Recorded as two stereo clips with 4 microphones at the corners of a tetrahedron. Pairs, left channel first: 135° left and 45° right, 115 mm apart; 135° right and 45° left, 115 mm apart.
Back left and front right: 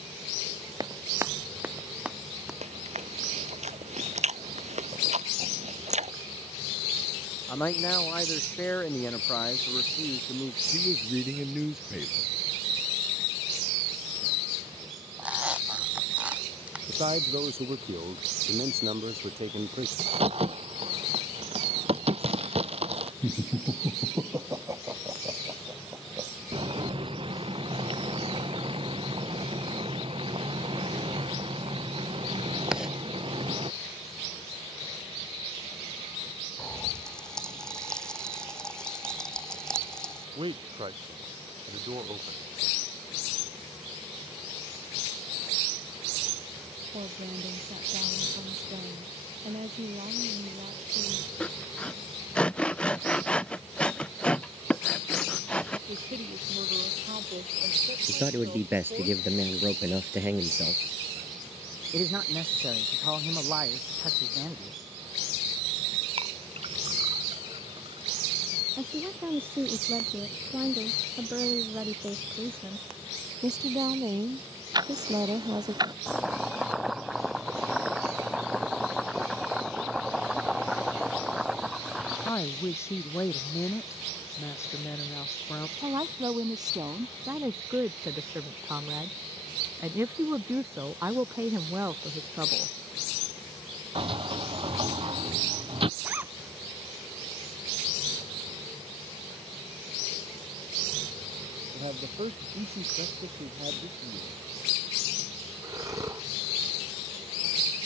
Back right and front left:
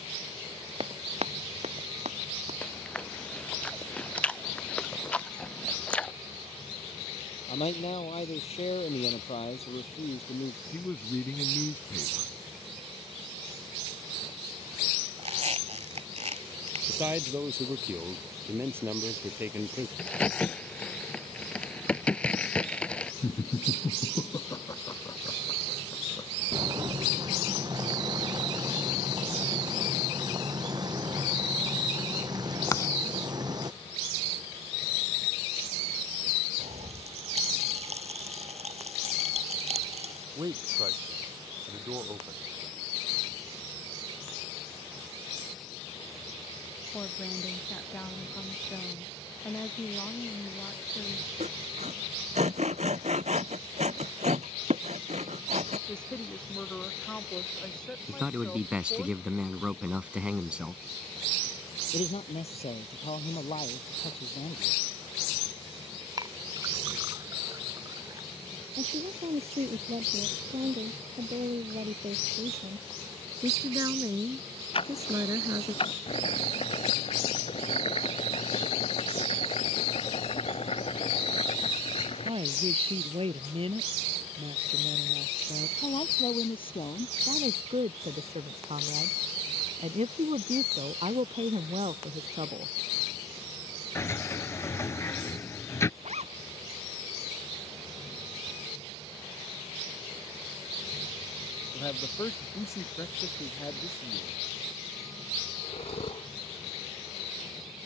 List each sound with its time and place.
0.8 s running footsteps: 10° left; by 2.5 s 40° left
2.6 s chewing: 55° right
7.5 s a man speaking: 155° right
10.7 s a man speaking: 120° right
15.2 s a squeak: 30° left
16.9 s a man speaking: 25° right
20.0 s a crack: 55° right
23.2 s laughter: 95° right
26.5 s boiling: 5° right
32.7 s writing: 125° right
36.6 s a pop: 50° left
40.4 s a man speaking: 5° right
46.9 s a woman speaking: 60° right
51.4 s sawing: 55° left
55.9 s a woman speaking: 55° right
58.1 s a man speaking: 20° right
61.9 s a man speaking: 115° right
66.2 s a clink: 10° right
68.8 s a woman speaking: 25° left
73.4 s a woman speaking: 5° right
74.7 s ticking: 100° right
76.1 s chopping: 130° right
82.2 s a woman speaking: 70° left
85.8 s a woman speaking: 100° right
87.3 s a woman speaking: 20° left
94.0 s a sliding door: 70° right
96.0 s a zipper: 25° left
101.7 s a man speaking: 70° right
105.6 s breathing: 105° right